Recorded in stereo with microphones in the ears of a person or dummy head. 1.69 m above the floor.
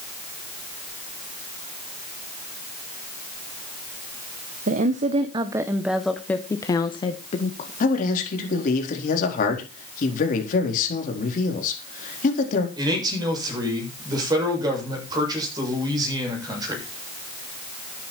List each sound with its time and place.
4.7 s a woman speaking: 50° right (ahead or behind), 1.3 m; by 7.7 s 40° left (ahead or behind), 1.7 m
7.8 s a man speaking: 50° left (ahead or behind), 4.5 m
12.8 s a man speaking: 25° right (ahead or behind), 7.5 m